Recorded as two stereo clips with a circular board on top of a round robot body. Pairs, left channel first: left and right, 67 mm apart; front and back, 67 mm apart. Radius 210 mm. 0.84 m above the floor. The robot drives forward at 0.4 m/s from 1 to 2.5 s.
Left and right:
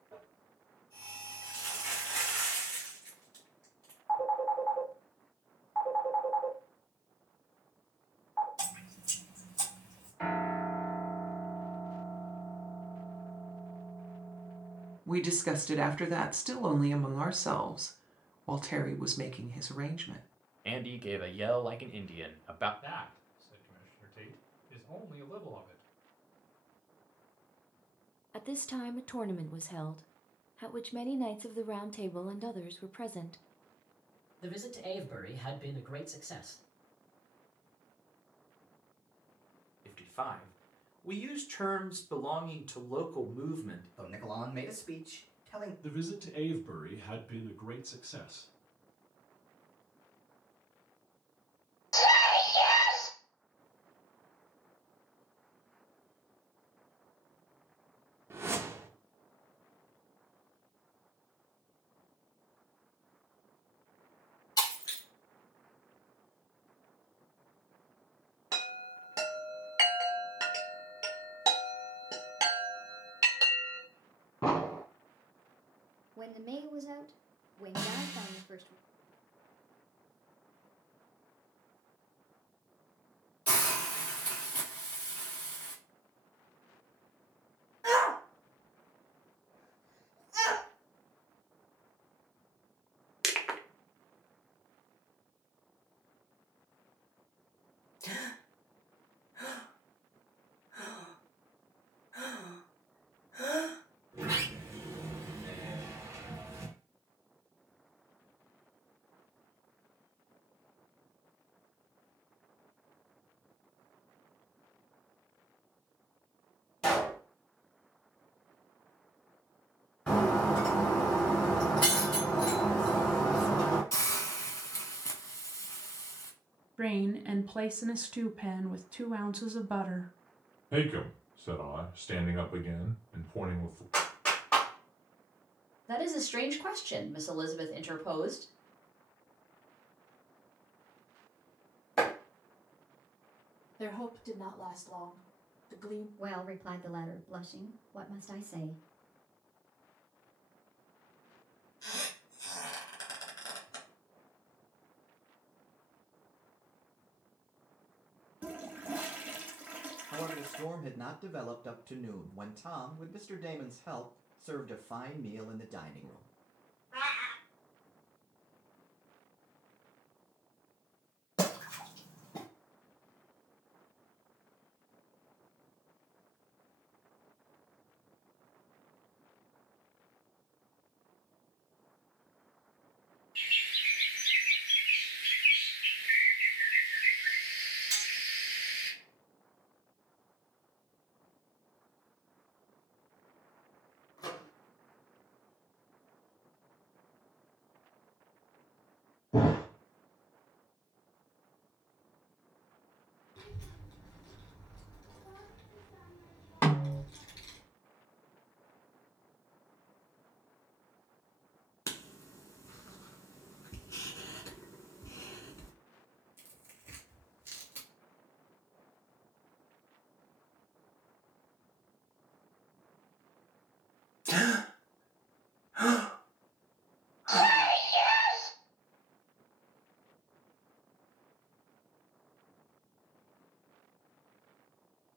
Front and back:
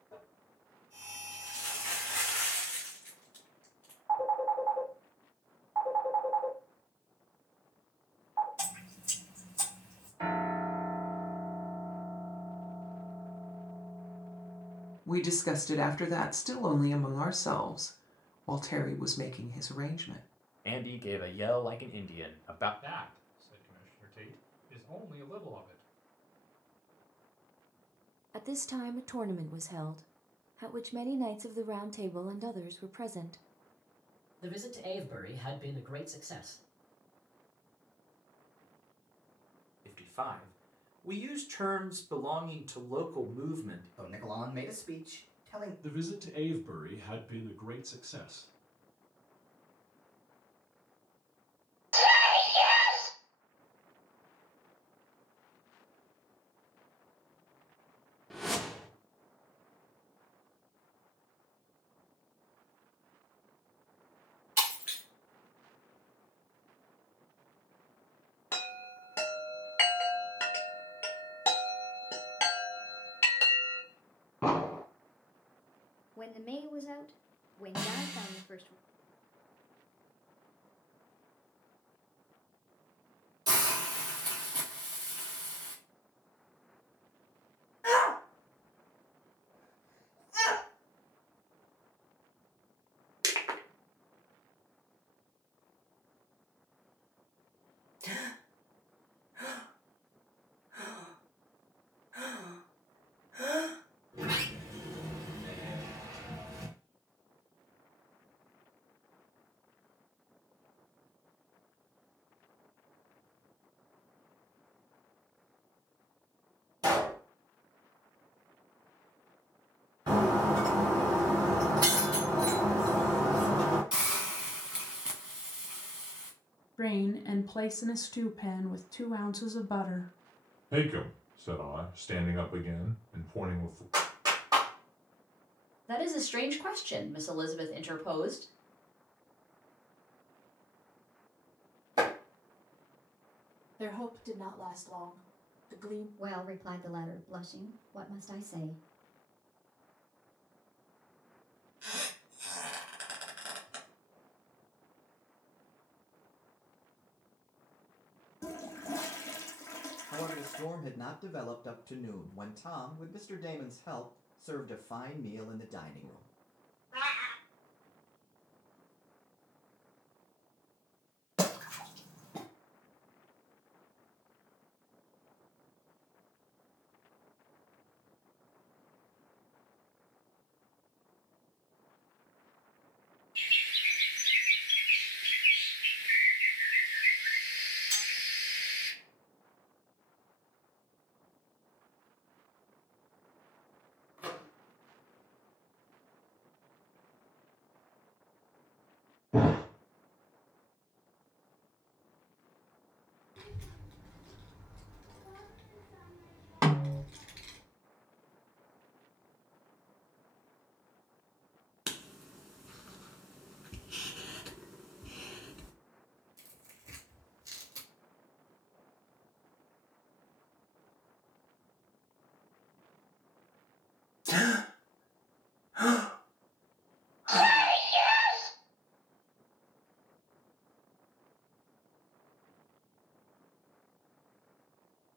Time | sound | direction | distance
0.1 | crumpling | 30° right | 1.1 m
4.1 | a phone ringing | 160° left | 1.7 m
8.6 | dripping | 120° right | 0.9 m
10.2 | a piano | straight behind | 1.6 m
15.1 | a woman speaking | 20° right | 0.8 m
20.6 | a man speaking | 20° right | 0.7 m
22.8 | a man speaking | 140° left | 1.7 m
28.3 | a woman speaking | 155° left | 0.5 m
34.4 | a man speaking | 170° left | 1.9 m
39.9 | a man speaking | 155° left | 1.3 m
44.0 | a man speaking | 155° left | 1.8 m
45.8 | a man speaking | 150° left | 1.9 m
51.9 | a scream | 120° left | 0.8 m
58.3 | a whoosh | 85° right | 0.7 m
64.6 | breaking glass | 120° left | 1.5 m
68.5 | a chime | 55° right | 0.5 m
74.4 | an explosion | 80° left | 0.7 m
76.2 | a woman speaking | 65° right | 0.6 m
77.8 | a snare drum | 100° right | 1.7 m
83.5 | a hiss | 160° left | 1.5 m
87.8 | a shout | 60° right | 1.0 m
93.2 | crushing | 175° right | 0.8 m
98.0 | a gasp | 135° left | 0.9 m
104.1 | a sliding door | 140° right | 1.1 m
116.8 | a pop | 170° left | 2 m
120.1 | breaking glass | 165° left | 2.0 m
123.9 | a hiss | 110° left | 1.2 m
126.8 | a woman speaking | 20° right | 0.7 m
130.7 | a man speaking | 150° right | 1.2 m
133.9 | a clap | 160° left | 1.4 m
135.9 | a woman speaking | 125° right | 1.4 m
142.0 | chopping | 170° left | 0.9 m
143.8 | a woman speaking | 130° left | 1.6 m
146.2 | a woman speaking | 160° right | 1.0 m
151.8 | a squeak | 120° left | 1.5 m
158.4 | a toilet flushing | 30° right | 0.8 m
160.1 | a man speaking | 25° right | 0.6 m
166.9 | a cat meowing | 5° left | 0.7 m
171.4 | a splash | 95° left | 0.8 m
183.3 | a bird | 175° left | 1.2 m
187.9 | cutlery clinking | 125° right | 1.0 m
194.2 | a microwave | 115° left | 0.6 m
199.3 | a thud | 100° left | 0.6 m
203.4 | a child speaking | 115° left | 1.4 m
206.6 | a snare drum | 145° left | 1.6 m
211.9 | writing | 100° left | 1.1 m
216.4 | tearing paper | 145° right | 0.9 m
224.2 | a gasp | 15° left | 0.5 m
227.3 | a scream | 120° left | 1.3 m